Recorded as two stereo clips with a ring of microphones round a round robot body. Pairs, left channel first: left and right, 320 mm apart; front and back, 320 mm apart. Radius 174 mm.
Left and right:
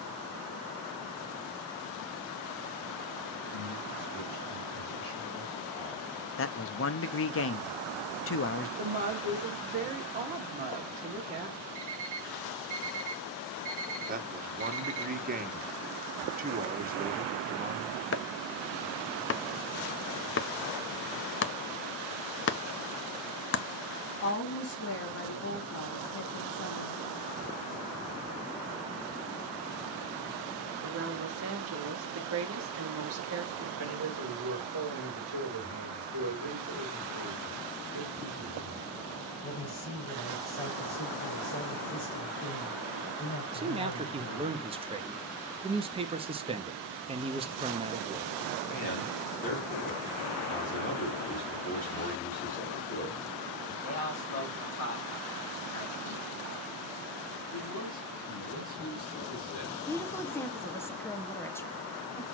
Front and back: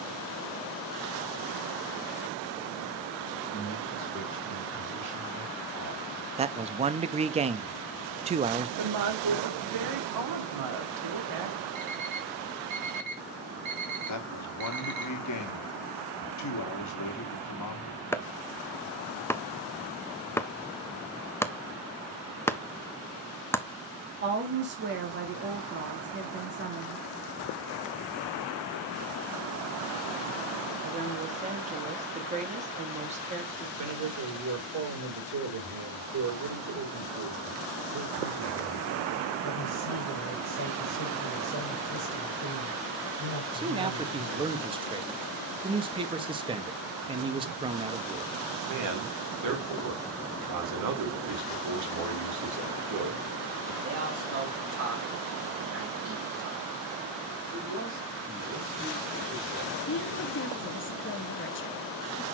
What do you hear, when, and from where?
3.5 s a man speaking: 140° left, 4.5 m; by 6.3 s 155° left, 2.5 m
6.4 s a man speaking: 115° left, 0.6 m
8.8 s a woman speaking: 155° right, 1.7 m
11.8 s an alarm clock: 140° right, 3.5 m
14.1 s a man speaking: 30° right, 1.4 m
18.1 s chopping: 80° left, 0.6 m
24.2 s a woman speaking: 130° left, 1.7 m
30.8 s a woman speaking: 120° right, 1.4 m
33.8 s a man speaking: 135° right, 2.5 m
39.4 s a man speaking: 150° left, 5 m
43.5 s a man speaking: 130° right, 0.7 m
48.6 s a man speaking: 155° left, 2.5 m
53.8 s a man speaking: 135° left, 4 m
57.5 s a man speaking: 145° left, 4.5 m
59.9 s a woman speaking: 10° left, 1.1 m